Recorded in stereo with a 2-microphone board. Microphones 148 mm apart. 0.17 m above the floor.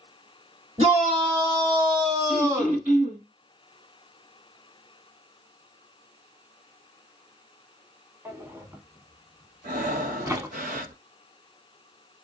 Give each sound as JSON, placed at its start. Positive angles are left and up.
{"t": 0.8, "sound": "a shout", "side_deg": -45, "distance_m": 2.5}
{"t": 2.3, "sound": "throat clearing", "side_deg": -50, "distance_m": 1.4}
{"t": 8.2, "sound": "a drawer", "side_deg": -20, "distance_m": 0.6}
{"t": 9.6, "sound": "breathing", "side_deg": -85, "distance_m": 0.6}